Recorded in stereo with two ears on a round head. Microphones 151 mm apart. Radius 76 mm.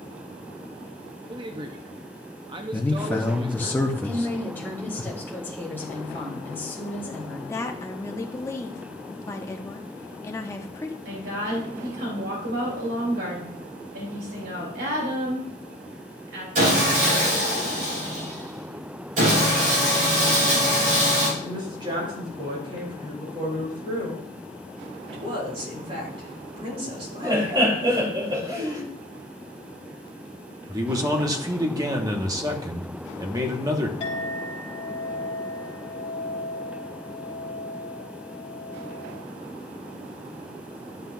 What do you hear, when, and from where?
1.3 s a man speaking: 30° right (ahead or behind), 0.5 m
2.7 s a man speaking: 10° left (ahead or behind), 0.6 m
4.0 s a woman speaking: 15° left (ahead or behind), 3 m
7.5 s a woman speaking: 15° left (ahead or behind), 0.8 m
11.1 s a woman speaking: 75° right (ahead or behind), 3 m
16.6 s sawing: 50° right (ahead or behind), 4.5 m
21.4 s a woman speaking: 30° right (ahead or behind), 5 m
25.1 s a woman speaking: 35° right (ahead or behind), 3.5 m
27.2 s laughter: 25° right (ahead or behind), 4.5 m
30.7 s a man speaking: 20° right (ahead or behind), 1.0 m
34.0 s a clink: 40° left (ahead or behind), 3.5 m